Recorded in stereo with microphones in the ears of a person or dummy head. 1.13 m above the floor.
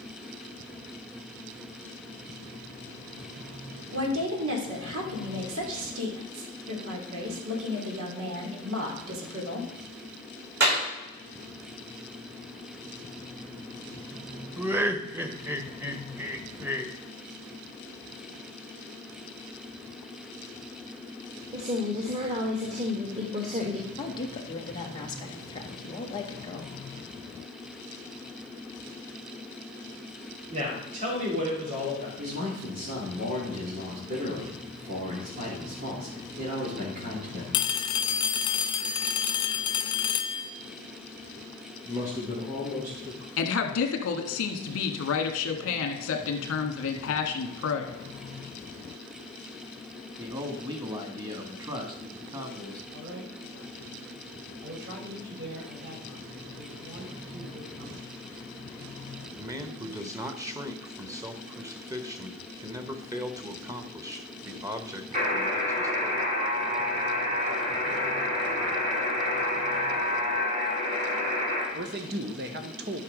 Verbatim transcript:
Why, David Nesbitt, how can you make such statements? Replied Grace, looking at the young man in mock disapproval. Listen, it is not always attained with equal certainty. I do put you into that mouse kind of trap. You won't like it, girl. Now, tell me what it was all about. His wife and son mourned his loss bitterly, for in spite of his faults, he had always been kind to them. Must have been almost... And how difficult it seems to be to write of Chopin except in terms of impassioned prose. The old legal idea of trust is the confidence. All right. I will try to meet you there at that time. A man who does not shrink from self-crucifixion can never fail to accomplish the object of the or if they do, they haven't told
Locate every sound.
3.9 s a woman speaking: 75° right (ahead or behind), 3 m
10.6 s a clap: 65° right (ahead or behind), 6 m
14.6 s laughter: 10° right (ahead or behind), 1.0 m
21.5 s a woman speaking: 35° right (ahead or behind), 1.5 m
23.9 s a woman speaking: 25° left (ahead or behind), 1.5 m
30.5 s a woman speaking: 40° right (ahead or behind), 3.5 m
32.2 s a man speaking: 45° right (ahead or behind), 3 m
37.5 s a phone ringing: 25° left (ahead or behind), 0.7 m
41.8 s a man speaking: 15° right (ahead or behind), 2.5 m
43.4 s a woman speaking: 75° left (ahead or behind), 1.7 m
50.2 s a man speaking: 25° right (ahead or behind), 1.7 m
52.9 s a man speaking: 60° right (ahead or behind), 5 m
59.4 s a man speaking: 20° right (ahead or behind), 1.0 m
65.1 s a buzzer: 40° right (ahead or behind), 4.5 m
71.7 s a man speaking: 50° right (ahead or behind), 1.0 m